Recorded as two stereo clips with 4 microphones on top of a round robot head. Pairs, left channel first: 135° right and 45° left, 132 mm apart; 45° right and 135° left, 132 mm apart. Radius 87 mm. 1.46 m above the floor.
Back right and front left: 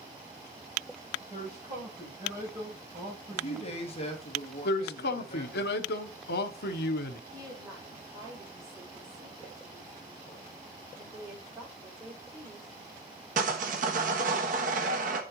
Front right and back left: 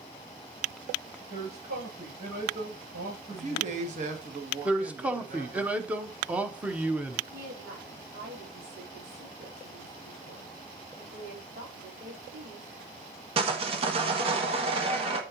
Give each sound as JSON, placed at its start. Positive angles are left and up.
{"t": 1.3, "sound": "a man speaking", "azimuth_deg": 120, "distance_m": 7.0}
{"t": 3.3, "sound": "a man speaking", "azimuth_deg": 175, "distance_m": 2.0}
{"t": 4.7, "sound": "a man speaking", "azimuth_deg": -145, "distance_m": 0.9}
{"t": 7.3, "sound": "a woman speaking", "azimuth_deg": 115, "distance_m": 4.5}
{"t": 13.4, "sound": "sawing", "azimuth_deg": 80, "distance_m": 1.3}